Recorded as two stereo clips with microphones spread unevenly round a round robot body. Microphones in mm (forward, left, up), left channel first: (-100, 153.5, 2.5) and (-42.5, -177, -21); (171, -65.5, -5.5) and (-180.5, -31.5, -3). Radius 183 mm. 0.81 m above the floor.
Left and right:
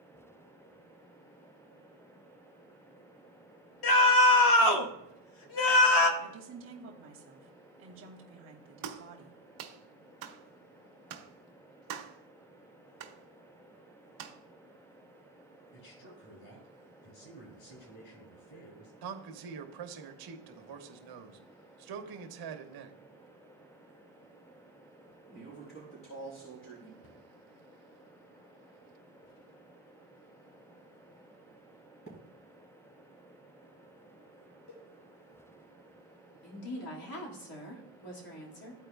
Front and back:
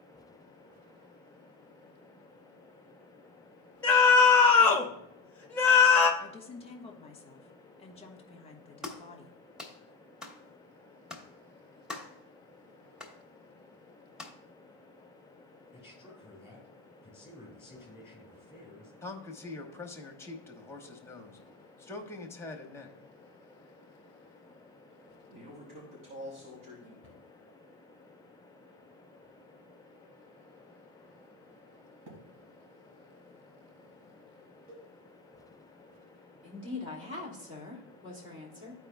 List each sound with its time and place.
3.8 s a scream: 80° left, 1.1 m
6.2 s a woman speaking: 70° right, 1.1 m
8.8 s a clap: 95° right, 1.2 m
15.7 s a man speaking: 70° left, 4 m
19.0 s a man speaking: 90° right, 1.1 m
25.3 s a man speaking: 155° left, 3.5 m
27.0 s a cupboard door: 100° left, 3.5 m
32.1 s a thud: 160° left, 2 m
34.7 s a cowbell: 85° left, 2.5 m
36.4 s a woman speaking: 115° left, 1.9 m